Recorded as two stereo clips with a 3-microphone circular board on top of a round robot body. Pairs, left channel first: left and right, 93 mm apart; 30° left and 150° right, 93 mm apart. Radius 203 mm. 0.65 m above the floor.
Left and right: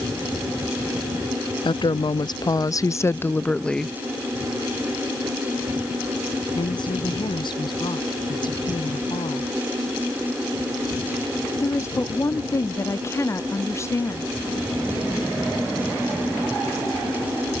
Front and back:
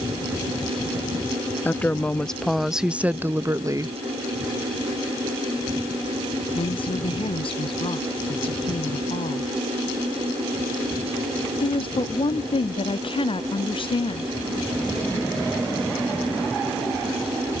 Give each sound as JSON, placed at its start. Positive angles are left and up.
{"t": 1.6, "sound": "a woman speaking", "azimuth_deg": 100}
{"t": 6.5, "sound": "a woman speaking", "azimuth_deg": 55}
{"t": 11.6, "sound": "a woman speaking", "azimuth_deg": 35}